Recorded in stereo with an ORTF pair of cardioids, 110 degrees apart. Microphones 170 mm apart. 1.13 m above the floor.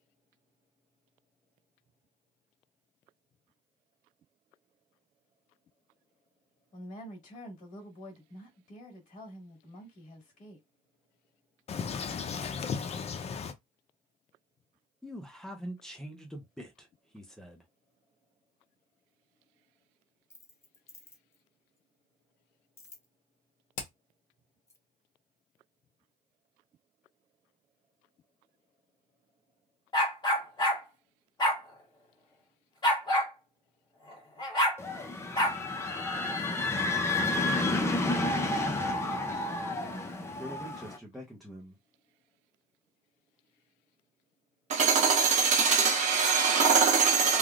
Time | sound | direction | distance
6.7 | a woman speaking | 50° left | 1.8 m
11.7 | a bird | 40° left | 0.5 m
15.0 | a man speaking | 5° left | 0.6 m
20.3 | keys jangling | 15° left | 0.8 m
23.8 | hammering | 55° left | 1.0 m
29.9 | a dog barking | 25° left | 1.5 m
34.8 | a scream | 15° left | 0.6 m
40.4 | a man speaking | straight ahead | 0.8 m
44.7 | hammering | 45° right | 1.1 m